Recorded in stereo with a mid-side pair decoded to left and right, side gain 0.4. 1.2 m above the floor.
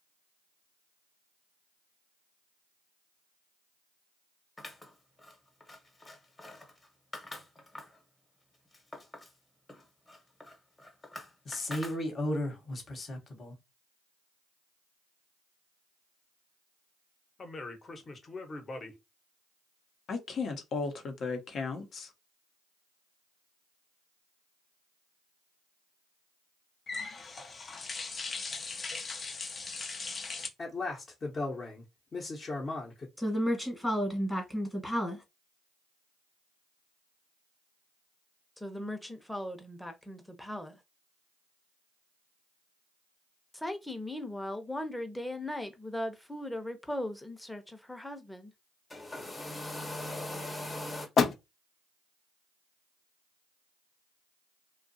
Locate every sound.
4.6 s scissors: 25° left, 1.0 m
11.4 s a man speaking: 45° left, 1.1 m
17.4 s a man speaking: 40° left, 1.0 m
20.1 s a woman speaking: 60° left, 0.8 m
26.9 s a running tap: 40° left, 0.6 m
30.6 s a man speaking: 40° left, 0.9 m
33.2 s a woman speaking: 15° left, 1.2 m
38.6 s a woman speaking: 5° left, 0.7 m
43.5 s a woman speaking: 10° left, 0.7 m
48.9 s a hair dryer: 30° left, 1.0 m
51.2 s a door slam: 60° left, 0.5 m